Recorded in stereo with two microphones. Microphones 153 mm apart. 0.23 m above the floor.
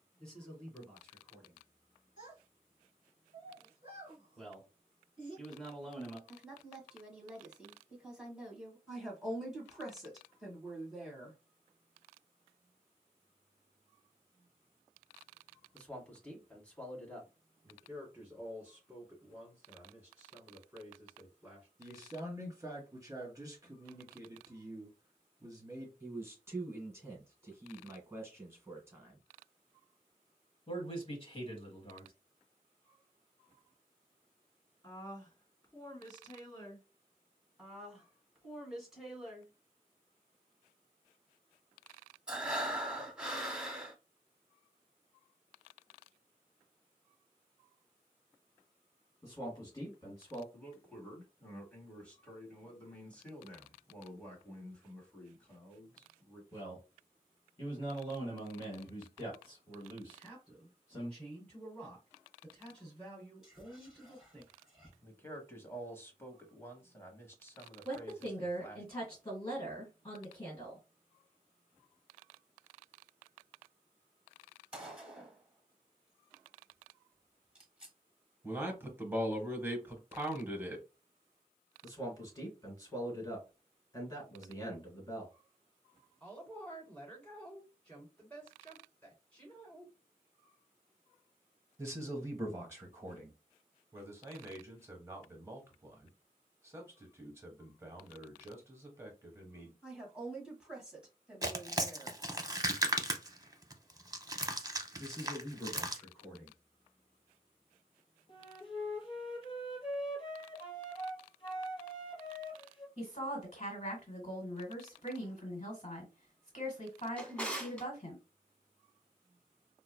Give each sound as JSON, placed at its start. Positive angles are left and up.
{"t": 0.2, "sound": "a man speaking", "side_deg": 5, "distance_m": 2.5}
{"t": 2.2, "sound": "a child speaking", "side_deg": -25, "distance_m": 1.8}
{"t": 4.4, "sound": "a man speaking", "side_deg": 0, "distance_m": 1.3}
{"t": 6.3, "sound": "a woman speaking", "side_deg": -5, "distance_m": 1.4}
{"t": 8.9, "sound": "a woman speaking", "side_deg": 0, "distance_m": 1.4}
{"t": 15.7, "sound": "a man speaking", "side_deg": 10, "distance_m": 1.8}
{"t": 17.6, "sound": "a man speaking", "side_deg": -10, "distance_m": 3.0}
{"t": 21.8, "sound": "a man speaking", "side_deg": -25, "distance_m": 1.4}
{"t": 26.0, "sound": "a man speaking", "side_deg": -15, "distance_m": 1.7}
{"t": 30.7, "sound": "a man speaking", "side_deg": 40, "distance_m": 1.5}
{"t": 34.8, "sound": "a woman speaking", "side_deg": 20, "distance_m": 2.5}
{"t": 37.6, "sound": "a woman speaking", "side_deg": -5, "distance_m": 1.8}
{"t": 42.3, "sound": "breathing", "side_deg": -5, "distance_m": 0.8}
{"t": 49.2, "sound": "a man speaking", "side_deg": 25, "distance_m": 2.0}
{"t": 50.5, "sound": "a man speaking", "side_deg": 10, "distance_m": 1.6}
{"t": 56.5, "sound": "a man speaking", "side_deg": 20, "distance_m": 2.0}
{"t": 60.1, "sound": "a man speaking", "side_deg": 10, "distance_m": 2.5}
{"t": 63.4, "sound": "whispering", "side_deg": 0, "distance_m": 2.5}
{"t": 65.0, "sound": "a man speaking", "side_deg": 15, "distance_m": 1.0}
{"t": 67.8, "sound": "a woman speaking", "side_deg": 25, "distance_m": 2.0}
{"t": 74.7, "sound": "a gunshot", "side_deg": -10, "distance_m": 1.3}
{"t": 78.4, "sound": "a man speaking", "side_deg": -15, "distance_m": 1.1}
{"t": 81.8, "sound": "a man speaking", "side_deg": 25, "distance_m": 2.0}
{"t": 86.2, "sound": "a woman speaking", "side_deg": 10, "distance_m": 2.5}
{"t": 91.8, "sound": "a man speaking", "side_deg": -20, "distance_m": 1.0}
{"t": 93.9, "sound": "a man speaking", "side_deg": -20, "distance_m": 1.0}
{"t": 99.8, "sound": "a woman speaking", "side_deg": -5, "distance_m": 1.8}
{"t": 101.4, "sound": "tearing paper", "side_deg": -25, "distance_m": 0.5}
{"t": 105.0, "sound": "a man speaking", "side_deg": 0, "distance_m": 2.5}
{"t": 108.3, "sound": "a flute", "side_deg": 40, "distance_m": 0.9}
{"t": 113.0, "sound": "a woman speaking", "side_deg": 45, "distance_m": 1.5}
{"t": 117.2, "sound": "a drawer", "side_deg": 10, "distance_m": 1.0}